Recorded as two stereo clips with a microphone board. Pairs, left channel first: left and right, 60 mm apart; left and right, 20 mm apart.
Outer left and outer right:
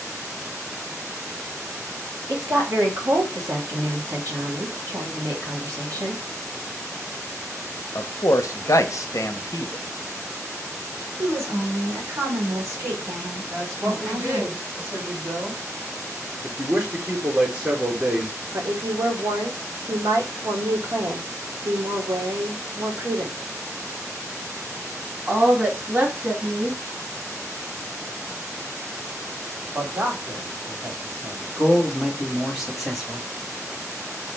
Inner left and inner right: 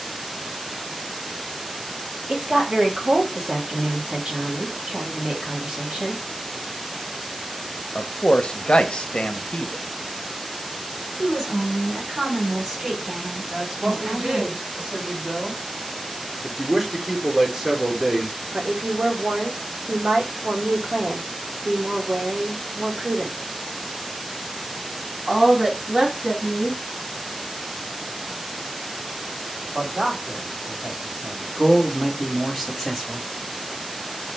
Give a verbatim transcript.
"It's got very cold this afternoon," said Johnny, trying to make conversation. Of course, Geist stampeded. He was only a common old street gamin. That's what we did, said Miguel. If you wish to keep awake several days... But if he were warned, he might, for new claims, be more wary, more prudent. All that's left of me. But doctor, Professor said, gold might be more successful.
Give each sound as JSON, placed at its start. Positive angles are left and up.
{"t": 2.3, "sound": "a woman speaking", "side_deg": -80, "distance_m": 2.0}
{"t": 8.0, "sound": "a man speaking", "side_deg": 65, "distance_m": 0.7}
{"t": 11.2, "sound": "a woman speaking", "side_deg": -45, "distance_m": 4.0}
{"t": 13.5, "sound": "a woman speaking", "side_deg": -45, "distance_m": 3.0}
{"t": 16.4, "sound": "a man speaking", "side_deg": -30, "distance_m": 3.0}
{"t": 18.5, "sound": "a woman speaking", "side_deg": -70, "distance_m": 1.3}
{"t": 25.3, "sound": "a woman speaking", "side_deg": -30, "distance_m": 2.5}
{"t": 29.7, "sound": "a man speaking", "side_deg": -45, "distance_m": 3.5}
{"t": 31.6, "sound": "a man speaking", "side_deg": -10, "distance_m": 1.5}